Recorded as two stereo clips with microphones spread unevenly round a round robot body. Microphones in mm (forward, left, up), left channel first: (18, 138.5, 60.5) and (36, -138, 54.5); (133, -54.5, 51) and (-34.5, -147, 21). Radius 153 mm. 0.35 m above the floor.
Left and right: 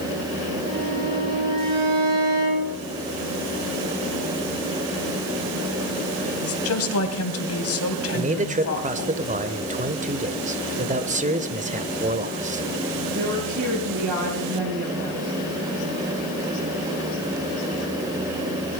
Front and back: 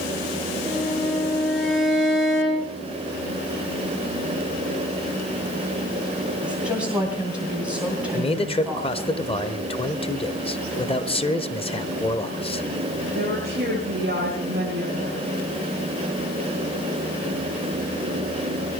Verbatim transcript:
It's just like him to be so tender. We made the trip across the divide in twenty-two days without serious mishap or loss. There were tears in the eyes of many of them.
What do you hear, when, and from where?
0.7 s a violin: 60° right, 7.5 m
6.4 s a woman speaking: 130° left, 2.5 m
8.1 s a man speaking: 35° right, 1.1 m
13.1 s a woman speaking: 120° right, 7 m